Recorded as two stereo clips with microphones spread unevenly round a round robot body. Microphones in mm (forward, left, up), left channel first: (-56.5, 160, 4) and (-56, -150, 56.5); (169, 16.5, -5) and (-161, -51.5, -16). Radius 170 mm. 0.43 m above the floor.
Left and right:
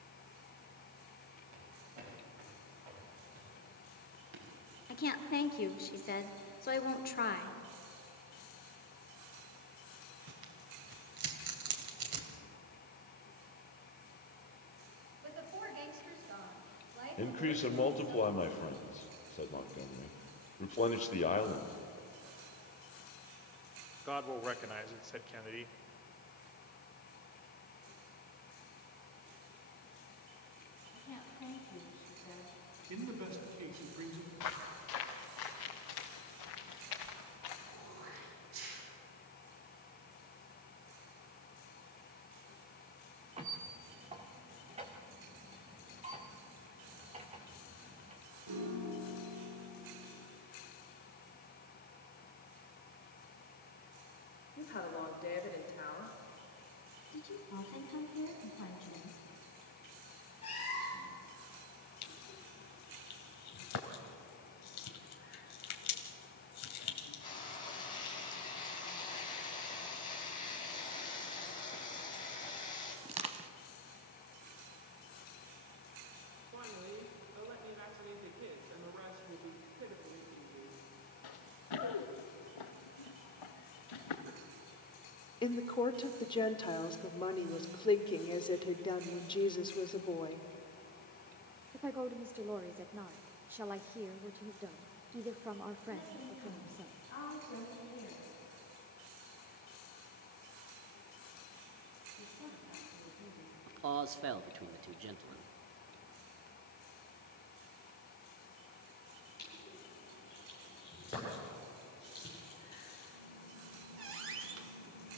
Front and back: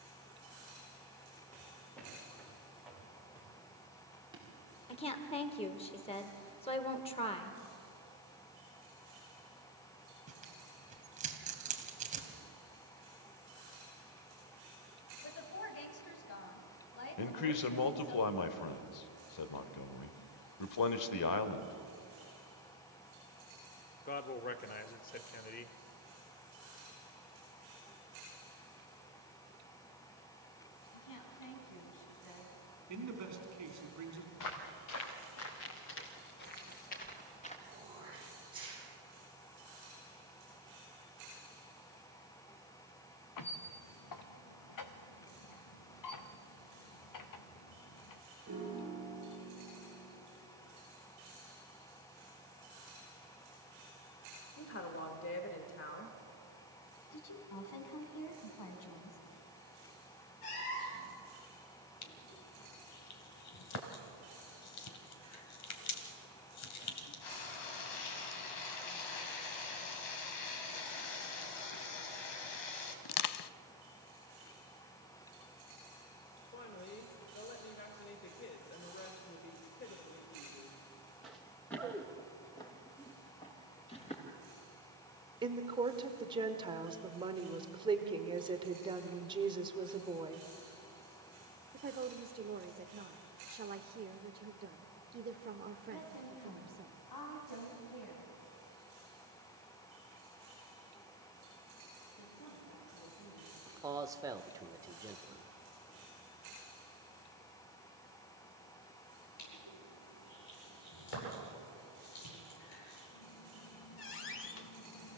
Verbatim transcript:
I can't thank you, she said, so I won't try. With the four gangsters gone, increase and multiply, my friends, said Montgomery. Replenish the island. God will recognize it, said Kennedy. I can't thank you, she said. In the best case, it brings you... We've had a long day of it in town. Did you often come here to find Jim? Finally, they'll let me vaccinate the kids, and the rest will be pitifully easy. In the court of the Gentiles, the money was clinking as it had done when Jesus was a boy. If I go to Mister Lorry's at nine, shall I hear what you have done, either from our friend or from himself? I don't hear. A pause fell between the two gentlemen.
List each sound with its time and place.
1.5 s footsteps: 70° right, 10 m; by 4.6 s 95° right, 7 m
4.9 s a woman speaking: 80° left, 1.3 m
10.3 s tearing paper: 100° right, 2.5 m
15.2 s a woman speaking: 35° right, 2.5 m
17.2 s a man speaking: 35° left, 1.2 m
24.1 s a man speaking: 20° left, 0.7 m
30.9 s a woman speaking: 10° left, 4.5 m
32.9 s a man speaking: 130° right, 3.5 m
34.3 s footsteps: 50° left, 3.5 m; by 37.6 s 85° left, 4 m
37.7 s throat clearing: 95° right, 9.5 m
43.4 s a squeak: 20° right, 1.8 m
48.5 s a piano: 110° right, 8 m
54.6 s a woman speaking: 55° left, 1.7 m
57.1 s a woman speaking: 40° left, 3.5 m
60.4 s a cat meowing: 15° left, 5.5 m
62.0 s crushing: 55° left, 1.9 m
67.2 s frying: 15° left, 2.5 m
73.0 s crushing: 20° right, 0.6 m
76.5 s a woman speaking: 45° right, 1.8 m
81.2 s running footsteps: 100° left, 2.5 m; by 84.3 s 85° left, 4 m
85.4 s a woman speaking: 130° left, 1.3 m
91.7 s a woman speaking: 175° left, 0.8 m
95.9 s a woman speaking: 35° left, 4 m
102.2 s a woman speaking: 50° right, 8.5 m
103.7 s a man speaking: 100° right, 0.8 m
109.4 s crushing: 10° left, 9 m
113.1 s a squeak: 35° right, 1.4 m